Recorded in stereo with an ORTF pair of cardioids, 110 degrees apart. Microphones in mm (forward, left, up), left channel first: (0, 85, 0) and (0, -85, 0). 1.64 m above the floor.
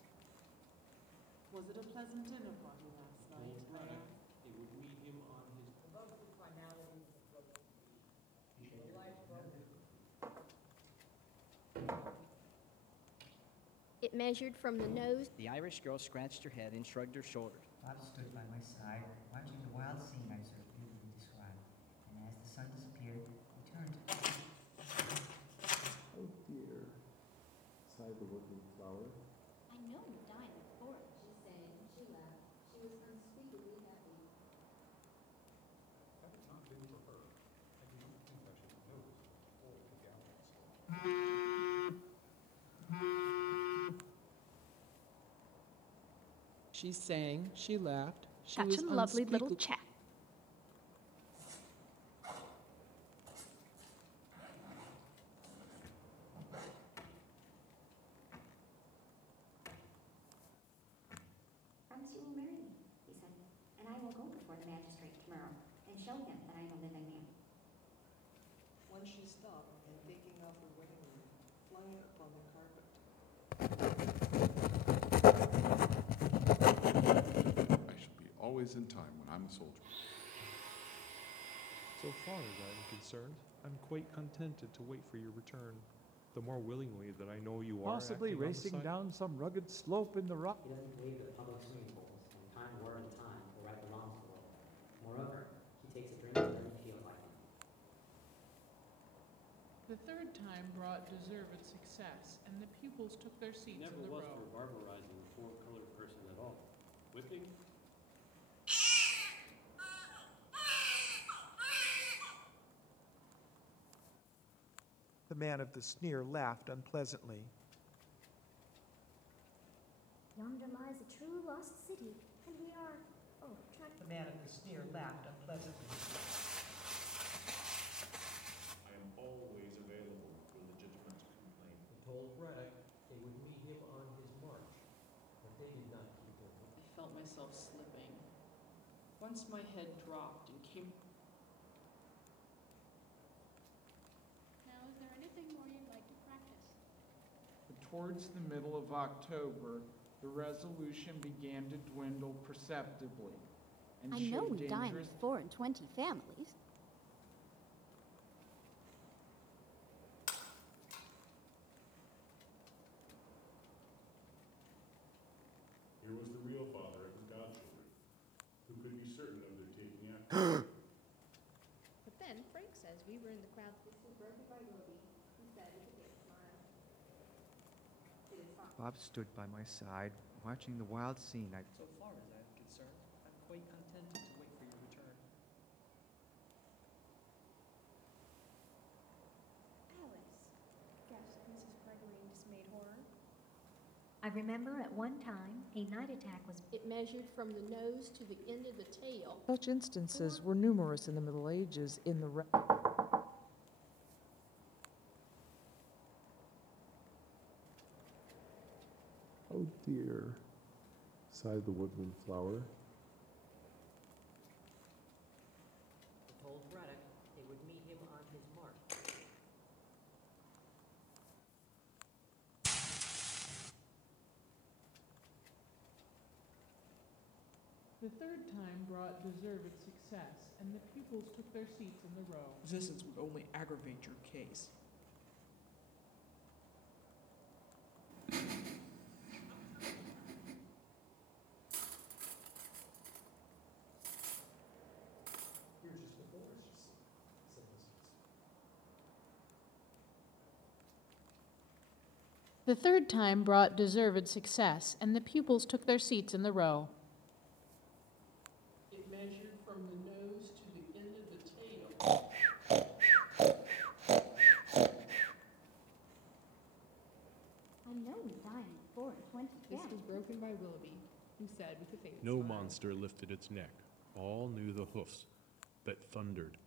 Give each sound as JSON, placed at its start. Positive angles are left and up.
{"t": 1.5, "sound": "a woman speaking", "azimuth_deg": -30, "distance_m": 4.0}
{"t": 3.2, "sound": "a man speaking", "azimuth_deg": -35, "distance_m": 4.5}
{"t": 5.8, "sound": "a man speaking", "azimuth_deg": 20, "distance_m": 9.0}
{"t": 8.6, "sound": "a man speaking", "azimuth_deg": 50, "distance_m": 9.5}
{"t": 10.2, "sound": "a clink", "azimuth_deg": -15, "distance_m": 1.8}
{"t": 11.8, "sound": "a cupboard door", "azimuth_deg": -65, "distance_m": 5.5}
{"t": 14.0, "sound": "a woman speaking", "azimuth_deg": 70, "distance_m": 0.6}
{"t": 15.4, "sound": "a man speaking", "azimuth_deg": 60, "distance_m": 0.8}
{"t": 17.8, "sound": "a man speaking", "azimuth_deg": 55, "distance_m": 9.5}
{"t": 24.1, "sound": "scissors", "azimuth_deg": 50, "distance_m": 2.5}
{"t": 26.1, "sound": "a man speaking", "azimuth_deg": 15, "distance_m": 2.5}
{"t": 29.7, "sound": "a woman speaking", "azimuth_deg": 35, "distance_m": 4.5}
{"t": 31.1, "sound": "a woman speaking", "azimuth_deg": 40, "distance_m": 6.0}
{"t": 36.2, "sound": "a man speaking", "azimuth_deg": 40, "distance_m": 6.0}
{"t": 40.9, "sound": "a phone buzzing", "azimuth_deg": 65, "distance_m": 0.7}
{"t": 46.7, "sound": "a woman speaking", "azimuth_deg": -40, "distance_m": 0.7}
{"t": 48.6, "sound": "a woman speaking", "azimuth_deg": -5, "distance_m": 0.7}
{"t": 51.3, "sound": "a zipper", "azimuth_deg": -20, "distance_m": 10.0}
{"t": 55.7, "sound": "a cupboard door", "azimuth_deg": 20, "distance_m": 2.5}
{"t": 61.9, "sound": "a woman speaking", "azimuth_deg": -15, "distance_m": 6.5}
{"t": 68.9, "sound": "a woman speaking", "azimuth_deg": 40, "distance_m": 5.0}
{"t": 73.5, "sound": "writing", "azimuth_deg": 60, "distance_m": 0.8}
{"t": 77.9, "sound": "a man speaking", "azimuth_deg": 70, "distance_m": 1.9}
{"t": 79.8, "sound": "a blender", "azimuth_deg": -45, "distance_m": 7.5}
{"t": 82.0, "sound": "a man speaking", "azimuth_deg": 0, "distance_m": 1.0}
{"t": 87.8, "sound": "a man speaking", "azimuth_deg": -20, "distance_m": 0.7}
{"t": 90.6, "sound": "a man speaking", "azimuth_deg": 45, "distance_m": 5.5}
{"t": 96.3, "sound": "a piano", "azimuth_deg": 5, "distance_m": 1.0}
{"t": 99.9, "sound": "a woman speaking", "azimuth_deg": -70, "distance_m": 2.5}
{"t": 103.7, "sound": "a man speaking", "azimuth_deg": 35, "distance_m": 4.0}
{"t": 108.7, "sound": "a baby crying", "azimuth_deg": -5, "distance_m": 8.0}
{"t": 115.3, "sound": "a man speaking", "azimuth_deg": 15, "distance_m": 0.6}
{"t": 120.4, "sound": "a woman speaking", "azimuth_deg": 20, "distance_m": 2.0}
{"t": 124.0, "sound": "a man speaking", "azimuth_deg": 5, "distance_m": 8.5}
{"t": 125.5, "sound": "crumpling", "azimuth_deg": -5, "distance_m": 2.5}
{"t": 128.8, "sound": "a man speaking", "azimuth_deg": -60, "distance_m": 6.0}
{"t": 131.9, "sound": "a man speaking", "azimuth_deg": 20, "distance_m": 5.0}
{"t": 136.8, "sound": "a woman speaking", "azimuth_deg": 35, "distance_m": 4.5}
{"t": 144.7, "sound": "a woman speaking", "azimuth_deg": -50, "distance_m": 4.5}
{"t": 147.7, "sound": "a woman speaking", "azimuth_deg": -5, "distance_m": 3.0}
{"t": 154.1, "sound": "a woman speaking", "azimuth_deg": -25, "distance_m": 0.6}
{"t": 160.3, "sound": "breaking glass", "azimuth_deg": 55, "distance_m": 4.5}
{"t": 166.0, "sound": "a man speaking", "azimuth_deg": 25, "distance_m": 5.5}
{"t": 170.3, "sound": "a gasp", "azimuth_deg": -25, "distance_m": 0.6}
{"t": 172.1, "sound": "a woman speaking", "azimuth_deg": 50, "distance_m": 2.0}
{"t": 173.8, "sound": "a woman speaking", "azimuth_deg": -15, "distance_m": 5.5}
{"t": 178.8, "sound": "a man speaking", "azimuth_deg": -5, "distance_m": 0.7}
{"t": 181.7, "sound": "a man speaking", "azimuth_deg": 65, "distance_m": 3.5}
{"t": 184.2, "sound": "a guitar", "azimuth_deg": -40, "distance_m": 1.8}
{"t": 189.9, "sound": "a woman speaking", "azimuth_deg": -55, "distance_m": 3.5}
{"t": 194.2, "sound": "a woman speaking", "azimuth_deg": 5, "distance_m": 3.0}
{"t": 196.7, "sound": "a woman speaking", "azimuth_deg": -25, "distance_m": 3.0}
{"t": 199.5, "sound": "a woman speaking", "azimuth_deg": 25, "distance_m": 0.6}
{"t": 202.5, "sound": "knocking", "azimuth_deg": -20, "distance_m": 1.0}
{"t": 209.5, "sound": "a man speaking", "azimuth_deg": -20, "distance_m": 0.9}
{"t": 216.3, "sound": "a man speaking", "azimuth_deg": -15, "distance_m": 5.5}
{"t": 218.9, "sound": "a camera shutter", "azimuth_deg": 40, "distance_m": 4.0}
{"t": 222.6, "sound": "frying", "azimuth_deg": 0, "distance_m": 1.3}
{"t": 228.0, "sound": "a woman speaking", "azimuth_deg": 50, "distance_m": 2.0}
{"t": 232.6, "sound": "a woman speaking", "azimuth_deg": 50, "distance_m": 2.0}
{"t": 238.1, "sound": "laughter", "azimuth_deg": -55, "distance_m": 4.0}
{"t": 241.7, "sound": "cutlery clinking", "azimuth_deg": -60, "distance_m": 2.5}
{"t": 245.8, "sound": "a man speaking", "azimuth_deg": 20, "distance_m": 7.0}
{"t": 252.7, "sound": "a woman speaking", "azimuth_deg": 30, "distance_m": 0.6}
{"t": 258.9, "sound": "a woman speaking", "azimuth_deg": -30, "distance_m": 8.5}
{"t": 262.0, "sound": "snoring", "azimuth_deg": -40, "distance_m": 0.9}
{"t": 267.9, "sound": "a woman speaking", "azimuth_deg": 15, "distance_m": 2.5}
{"t": 269.7, "sound": "a woman speaking", "azimuth_deg": 40, "distance_m": 1.9}
{"t": 272.2, "sound": "a man speaking", "azimuth_deg": -50, "distance_m": 0.7}